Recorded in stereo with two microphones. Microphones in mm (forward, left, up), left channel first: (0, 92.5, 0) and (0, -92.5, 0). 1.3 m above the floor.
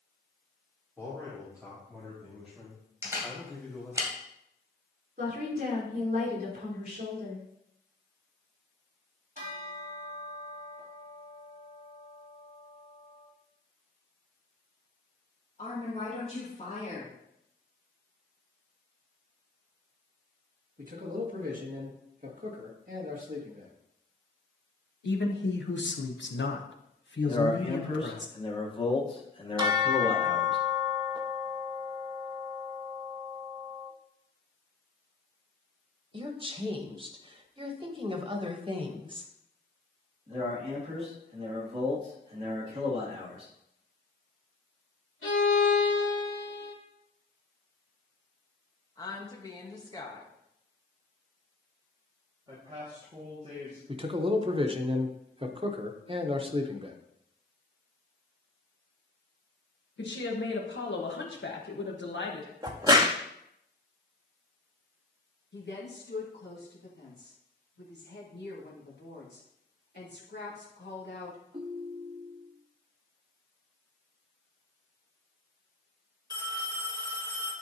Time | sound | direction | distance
1.0 | a man speaking | 10° right (ahead or behind) | 3 m
3.0 | a camera shutter | 15° right (ahead or behind) | 2 m
5.2 | a woman speaking | 50° right (ahead or behind) | 3.5 m
9.3 | a bell | 45° right (ahead or behind) | 2.5 m
15.6 | a woman speaking | 40° left (ahead or behind) | 2.5 m
20.8 | a man speaking | 50° right (ahead or behind) | 1.8 m
25.1 | a man speaking | 80° left | 0.9 m
27.3 | a man speaking | 30° left (ahead or behind) | 1.1 m
29.6 | a bell | 25° right (ahead or behind) | 0.6 m
36.1 | a woman speaking | 30° right (ahead or behind) | 1.0 m
40.3 | a man speaking | 30° right (ahead or behind) | 2.5 m
45.2 | a violin | 85° left | 1.3 m
49.0 | a woman speaking | 20° left (ahead or behind) | 1.3 m
52.5 | a man speaking | 30° right (ahead or behind) | 1.8 m
53.9 | a man speaking | 30° right (ahead or behind) | 0.8 m
60.0 | a woman speaking | 80° left | 1.3 m
62.6 | a crack | 20° right (ahead or behind) | 0.7 m
65.5 | a woman speaking | 70° left (ahead or behind) | 1.8 m
71.5 | a ringtone | 25° right (ahead or behind) | 0.8 m
76.3 | a phone ringing | 25° right (ahead or behind) | 3 m